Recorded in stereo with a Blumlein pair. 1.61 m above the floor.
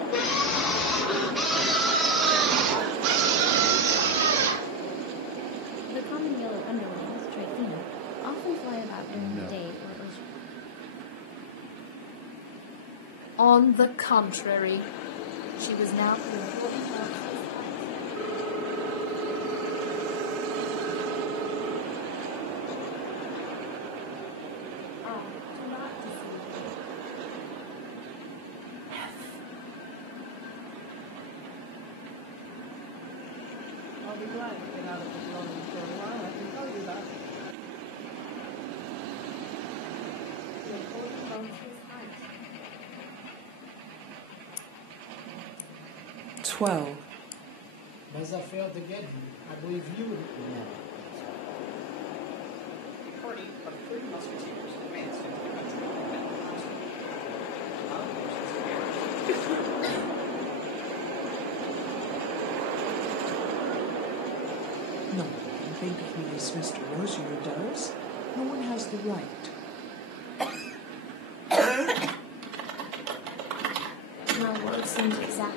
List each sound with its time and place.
0.1 s a scream: 35° left, 3 m; by 4.7 s 75° right, 4 m
5.9 s a woman speaking: 40° left, 1.2 m
9.1 s a man speaking: 10° left, 1.7 m
13.4 s a woman speaking: 65° left, 0.5 m
16.3 s a woman speaking: 55° left, 3 m
18.2 s a ringtone: 25° right, 2.5 m
25.0 s a woman speaking: 40° left, 5 m
28.9 s whispering: 50° right, 1.1 m
34.0 s a woman speaking: 25° right, 1.2 m
40.6 s a woman speaking: 45° left, 4.5 m
44.6 s scissors: 55° left, 0.6 m
46.4 s a woman speaking: 20° right, 1.2 m
48.1 s a man speaking: 50° left, 3.5 m
50.4 s a man speaking: 30° right, 1.8 m
53.0 s a man speaking: 40° left, 4 m
59.3 s a cough: 45° left, 4 m
65.1 s a woman speaking: 15° left, 1.4 m
70.4 s a cough: 5° right, 1.3 m
72.0 s typing on a keyboard: 40° right, 2.5 m
74.4 s a woman speaking: 40° left, 1.6 m